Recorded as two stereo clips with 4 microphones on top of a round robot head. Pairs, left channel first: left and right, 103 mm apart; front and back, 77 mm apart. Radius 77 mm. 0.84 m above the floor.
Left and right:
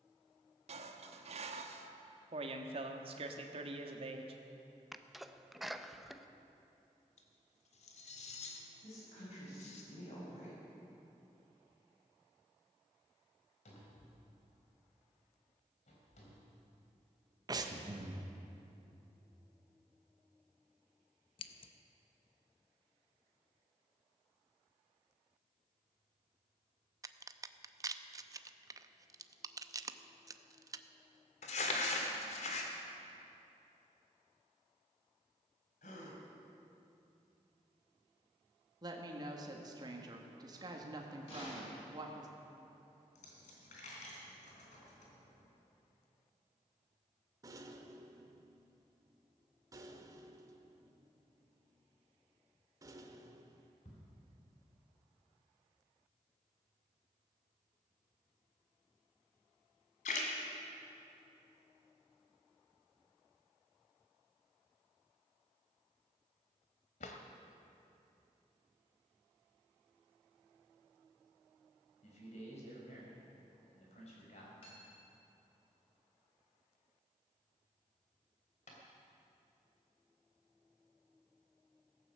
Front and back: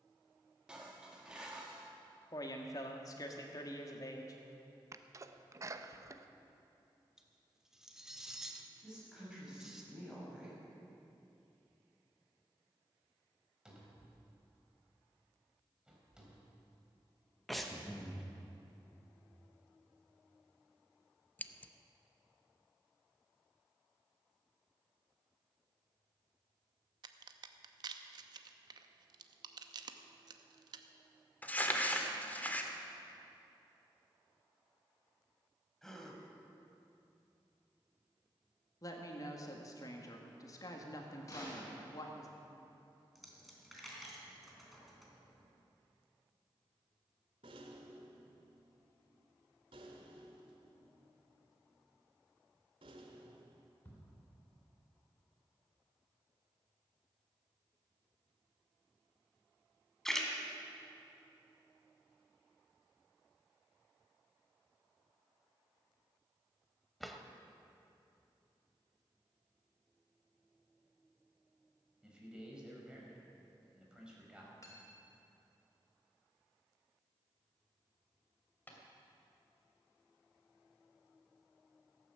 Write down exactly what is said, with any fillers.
Poor young fellow, scarcely thirty years of age. This country suits me all right. Let me know, said the stranger. Disguise nothing from me. What was... In a few days, they were married, and the prince freaked out.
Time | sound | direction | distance
0.7 | dishes clattering | 100° right | 1.1 m
2.3 | a man speaking | 55° right | 1.2 m
4.9 | a sneeze | straight behind | 0.9 m
7.2 | cutlery clinking | 95° left | 1.7 m
8.8 | a woman speaking | 95° left | 6.5 m
13.7 | a cupboard door | 95° left | 3.5 m
17.5 | breathing | 90° right | 1.0 m
21.4 | scissors | 65° left | 0.7 m
27.0 | a crack | 145° right | 0.6 m
31.4 | crumpling | 65° left | 1.5 m
35.8 | a gasp | 80° left | 2 m
38.8 | a woman speaking | 40° right | 1.7 m
41.3 | a gunshot | 45° left | 6 m
43.1 | a dropped coin | 90° left | 3.5 m
47.4 | a rattle | 145° right | 1.0 m
53.9 | ticking | 65° left | 3.5 m
60.0 | a splash | 80° left | 2 m
67.0 | a drawer | 85° left | 1.1 m
72.0 | a man speaking | 100° left | 5 m
74.6 | cutlery clinking | 45° left | 3 m
78.7 | tapping | 65° left | 3 m